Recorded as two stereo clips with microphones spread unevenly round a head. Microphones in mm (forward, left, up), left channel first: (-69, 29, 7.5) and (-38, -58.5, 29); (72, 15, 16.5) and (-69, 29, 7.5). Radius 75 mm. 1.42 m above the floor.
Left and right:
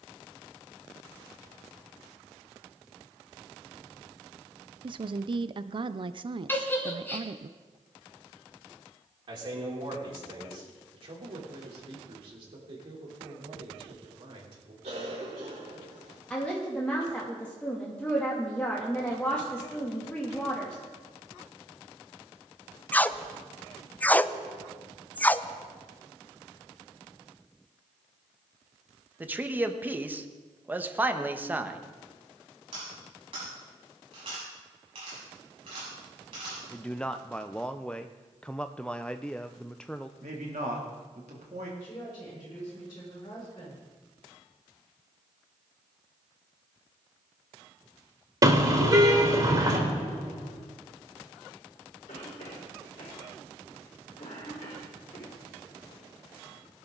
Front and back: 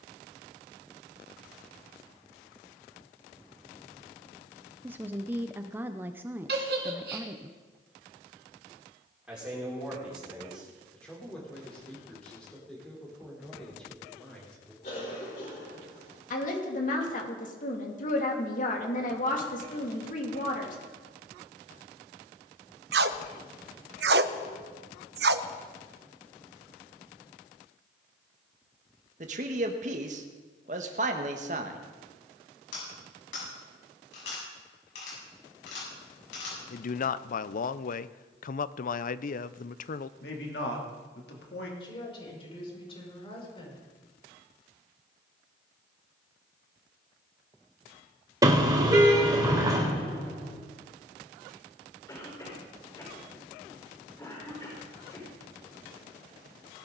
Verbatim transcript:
This was indeed a godlike science, but I added. I say no more of these things. The trouble with native speakers is that they go before an audience with their minds full. I lifted the mouse out with a spoon and threw it out in the yard, and then I washed the spoon in three waters. The Treaty of Peace was finally signed. You do not, by a long way, come up to my idea of the maternal... Maybe not, but the point... You have to introduce me to her husband.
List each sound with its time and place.
4.8 s a woman speaking: 110° right, 0.6 m
6.5 s a giggle: straight behind, 2.5 m
9.3 s a man speaking: 100° right, 5.5 m
10.9 s a man speaking: 90° right, 4 m
14.8 s a cough: 50° right, 4 m
16.3 s a woman speaking: 25° left, 2.5 m
22.9 s tape being pulled: 170° right, 0.6 m
29.2 s a man speaking: 140° right, 1.3 m
32.7 s cutlery clinking: 15° right, 7.5 m
36.7 s a man speaking: 25° left, 0.6 m
40.2 s a man speaking: 30° right, 3 m
41.8 s a woman speaking: 45° left, 7.5 m
48.4 s a car horn: 115° right, 3.5 m
52.1 s a cough: 60° left, 5.5 m